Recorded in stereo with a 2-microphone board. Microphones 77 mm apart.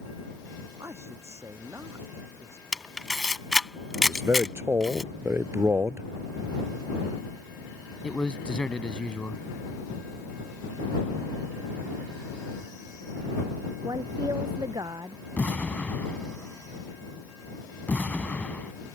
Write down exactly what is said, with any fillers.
I should say not. It's very tall, very broad. It was deserted as usual. One feels the god.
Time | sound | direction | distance
0.8 | a woman speaking | 35° right (ahead or behind) | ?
2.7 | a camera shutter | 5° left (ahead or behind) | ?
4.0 | a man speaking | 35° right (ahead or behind) | ?
8.0 | a man speaking | 15° left (ahead or behind) | ?
13.8 | a woman speaking | 60° right (ahead or behind) | ?
15.4 | an explosion | 20° left (ahead or behind) | ?